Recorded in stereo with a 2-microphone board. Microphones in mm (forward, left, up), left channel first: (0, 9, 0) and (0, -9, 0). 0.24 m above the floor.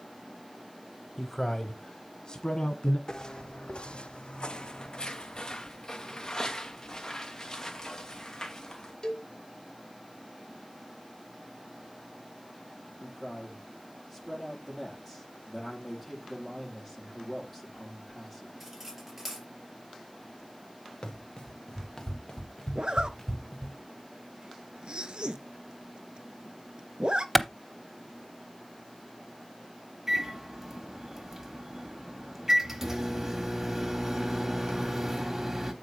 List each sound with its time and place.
1.2 s a man speaking: centre (ahead or behind), 1.0 m; by 3.0 s 60° left (ahead or behind), 1.8 m
3.1 s footsteps: 35° left (ahead or behind), 0.5 m; by 8.9 s 25° left (ahead or behind), 2.5 m
9.0 s a cowbell: 40° left (ahead or behind), 1.5 m
13.0 s a man speaking: 5° right (ahead or behind), 7 m
18.6 s cutlery clinking: 15° right (ahead or behind), 3 m
21.0 s running footsteps: 35° left (ahead or behind), 2.5 m; by 23.7 s 5° left (ahead or behind), 1.6 m
22.8 s a zipper: 60° right (ahead or behind), 0.7 m
27.4 s a clap: 5° left (ahead or behind), 0.7 m
30.1 s a microwave: 20° right (ahead or behind), 1.0 m